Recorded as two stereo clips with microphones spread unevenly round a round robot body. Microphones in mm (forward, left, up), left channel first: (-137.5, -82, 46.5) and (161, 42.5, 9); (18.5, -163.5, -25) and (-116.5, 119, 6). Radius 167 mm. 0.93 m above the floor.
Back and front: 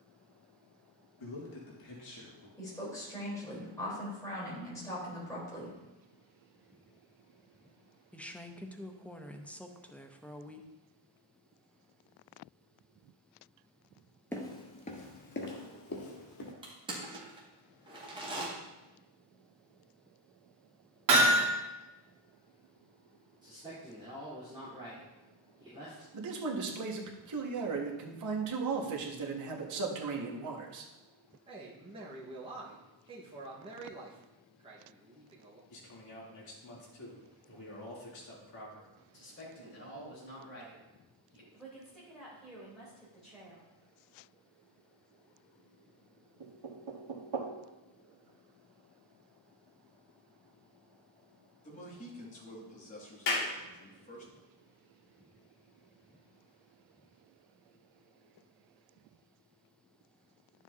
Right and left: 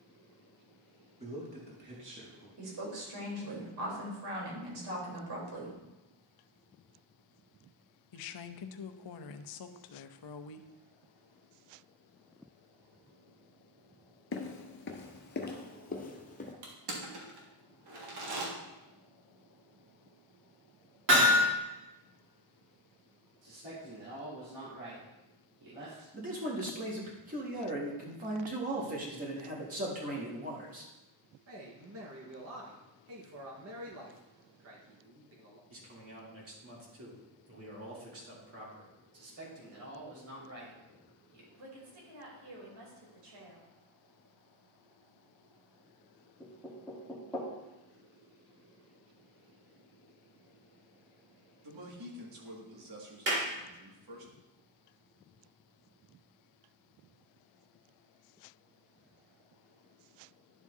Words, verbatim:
We looked at the picture. He spoke strangely, often frowning and stopping abruptly. He shrank into a corner and sulked there for a week. Suspecting that all was not right, he left. But this one displays a peculiarity confined to all fishes that inhabit subterranean waters. Hey, marry will I. Hey, for our merry life. Cried he, leaping along. He's coming out next month, too. We are all fixed up proper. Suspecting that all was not right. You... If we can stick it out here, we must hit the trail. The Mohicans were the possessors of the country first.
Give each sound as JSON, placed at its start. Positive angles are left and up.
{"t": 1.2, "sound": "a man speaking", "azimuth_deg": -175, "distance_m": 2.0}
{"t": 2.6, "sound": "a woman speaking", "azimuth_deg": 120, "distance_m": 3.5}
{"t": 8.1, "sound": "a woman speaking", "azimuth_deg": -70, "distance_m": 0.7}
{"t": 14.3, "sound": "footsteps", "azimuth_deg": -90, "distance_m": 1.0}
{"t": 16.6, "sound": "crushing", "azimuth_deg": 95, "distance_m": 1.8}
{"t": 21.1, "sound": "hammering", "azimuth_deg": 55, "distance_m": 1.8}
{"t": 23.4, "sound": "a man speaking", "azimuth_deg": 100, "distance_m": 3.5}
{"t": 26.1, "sound": "a man speaking", "azimuth_deg": 45, "distance_m": 1.5}
{"t": 31.5, "sound": "a man speaking", "azimuth_deg": 80, "distance_m": 1.2}
{"t": 35.7, "sound": "a man speaking", "azimuth_deg": 160, "distance_m": 3.0}
{"t": 39.1, "sound": "a man speaking", "azimuth_deg": 145, "distance_m": 4.0}
{"t": 41.5, "sound": "a woman speaking", "azimuth_deg": 110, "distance_m": 3.5}
{"t": 46.4, "sound": "knocking", "azimuth_deg": 20, "distance_m": 1.4}
{"t": 51.6, "sound": "a man speaking", "azimuth_deg": 130, "distance_m": 2.0}
{"t": 53.3, "sound": "a clap", "azimuth_deg": 170, "distance_m": 2.5}